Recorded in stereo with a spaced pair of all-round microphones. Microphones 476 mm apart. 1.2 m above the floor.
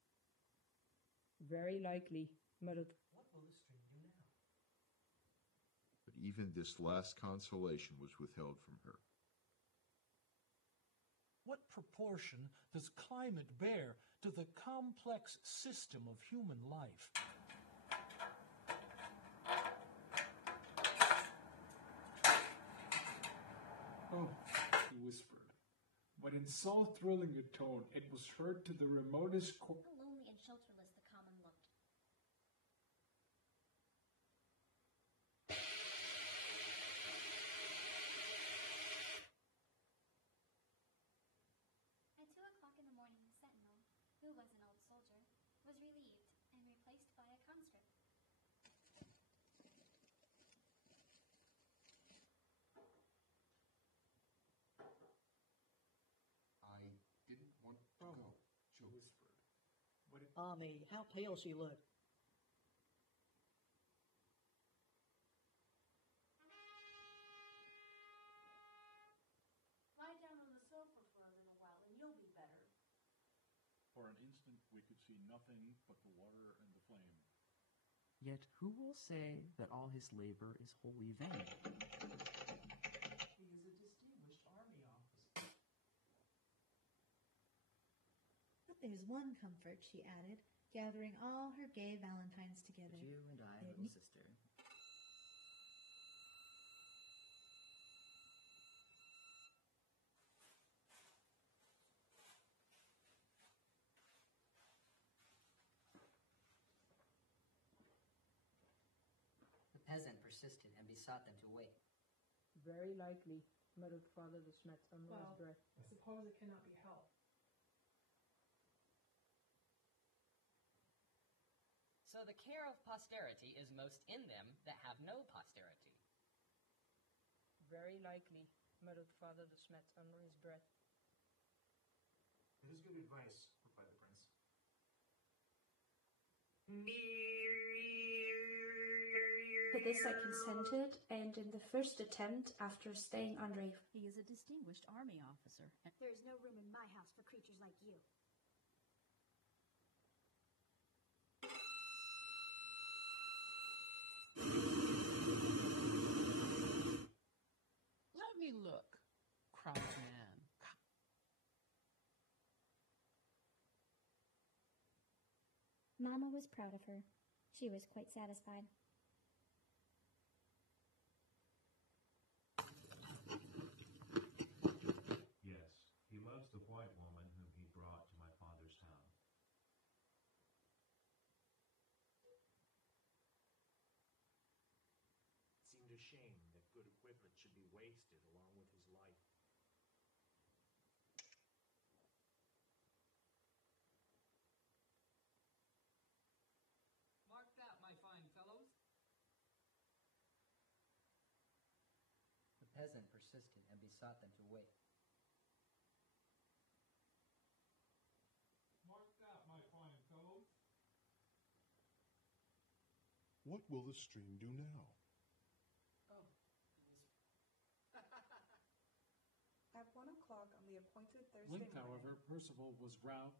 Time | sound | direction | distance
1.4 | a woman speaking | 15° left (ahead or behind) | 0.6 m
3.1 | a man speaking | 75° right (ahead or behind) | 6 m
6.1 | a man speaking | 40° left (ahead or behind) | 0.6 m
11.5 | a man speaking | 80° right | 0.8 m
17.1 | scissors | 65° left (ahead or behind) | 0.6 m
24.1 | a man speaking | 80° right | 2.5 m
29.8 | a woman speaking | 70° right (ahead or behind) | 3 m
35.5 | a hiss | 35° left (ahead or behind) | 5 m
42.2 | a woman speaking | 60° right (ahead or behind) | 3.5 m
48.6 | a drawer | 20° left (ahead or behind) | 1.0 m
52.8 | a clink | 30° right (ahead or behind) | 7 m
56.6 | a man speaking | 75° right (ahead or behind) | 2.5 m
58.0 | a man speaking | 5° left (ahead or behind) | 3 m
60.4 | a man speaking | 10° left (ahead or behind) | 1.1 m
66.4 | a trumpet | 40° right (ahead or behind) | 7.5 m
70.0 | a woman speaking | 55° right (ahead or behind) | 5.5 m
74.0 | a man speaking | 70° right (ahead or behind) | 1.9 m
78.2 | a woman speaking | 50° left (ahead or behind) | 0.5 m
81.2 | typing on a keyboard | 35° left (ahead or behind) | 1.3 m
83.4 | a woman speaking | 65° right (ahead or behind) | 5.5 m
85.4 | a snare drum | 70° right (ahead or behind) | 2.5 m
88.7 | a woman speaking | 15° right (ahead or behind) | 1.8 m
92.9 | a man speaking | 30° left (ahead or behind) | 1.1 m
94.6 | a violin | 65° right (ahead or behind) | 1.8 m
100.2 | footsteps | 5° left (ahead or behind) | 6 m
105.9 | footsteps | 25° left (ahead or behind) | 5 m
109.7 | a man speaking | 45° left (ahead or behind) | 1.8 m
112.5 | a woman speaking | 5° left (ahead or behind) | 1.2 m
115.1 | a woman speaking | 25° right (ahead or behind) | 4.5 m
122.1 | a man speaking | 70° right (ahead or behind) | 1.1 m
127.6 | a woman speaking | 80° right | 0.9 m
132.6 | a man speaking | 45° right (ahead or behind) | 4.5 m
136.7 | singing | 35° left (ahead or behind) | 3 m
139.7 | a woman speaking | 5° right (ahead or behind) | 3.5 m
143.9 | a woman speaking | 55° right (ahead or behind) | 0.6 m
146.0 | a woman speaking | 35° left (ahead or behind) | 1.2 m
151.4 | a violin | 45° right (ahead or behind) | 5 m
154.4 | boiling | 30° right (ahead or behind) | 0.8 m
158.1 | a woman speaking | 55° right (ahead or behind) | 0.5 m
159.8 | a gunshot | 20° right (ahead or behind) | 1.1 m
166.0 | a woman speaking | 15° left (ahead or behind) | 0.9 m
172.6 | chewing | 30° right (ahead or behind) | 0.8 m
175.4 | a man speaking | 25° left (ahead or behind) | 6.5 m
182.2 | a cowbell | 25° right (ahead or behind) | 9 m
185.6 | a man speaking | centre (ahead or behind) | 3 m
191.2 | a dropped coin | 70° right (ahead or behind) | 2.5 m
197.3 | a man speaking | 35° left (ahead or behind) | 3.5 m
202.6 | a man speaking | 75° right (ahead or behind) | 1.1 m
208.8 | a man speaking | 40° right (ahead or behind) | 6.5 m
213.4 | a man speaking | 15° left (ahead or behind) | 0.7 m
216.1 | a man speaking | 85° right | 2.5 m
217.9 | laughter | 20° left (ahead or behind) | 5.5 m
219.7 | a woman speaking | 10° left (ahead or behind) | 5 m
221.4 | a man speaking | 75° right (ahead or behind) | 2 m